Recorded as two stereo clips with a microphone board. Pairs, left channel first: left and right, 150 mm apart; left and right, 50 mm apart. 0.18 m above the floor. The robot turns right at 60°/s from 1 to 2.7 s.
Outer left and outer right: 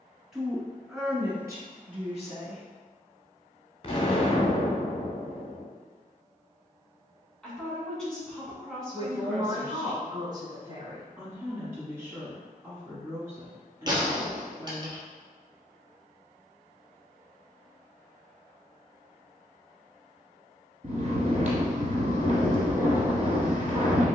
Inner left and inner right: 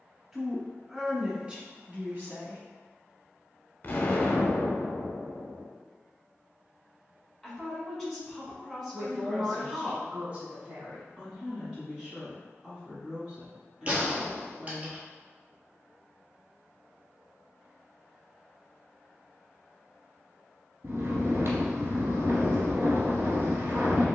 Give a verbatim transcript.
To earn it, do you say? I thought I would just pop across With your my help, answered the fairy. Aunt-Hannah, to be sure, offered Rosa, and well,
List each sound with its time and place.
0.3 s a woman speaking: 175° right, 1.4 m; by 2.6 s 75° right, 1.4 m
3.8 s an explosion: 35° left (ahead or behind), 0.6 m
7.4 s a woman speaking: 5° left (ahead or behind), 1.4 m
8.9 s a man speaking: 30° right (ahead or behind), 1.1 m
11.2 s a woman speaking: 15° right (ahead or behind), 1.4 m
13.9 s a gunshot: 30° right (ahead or behind), 1.3 m
20.8 s snoring: 60° right (ahead or behind), 1.0 m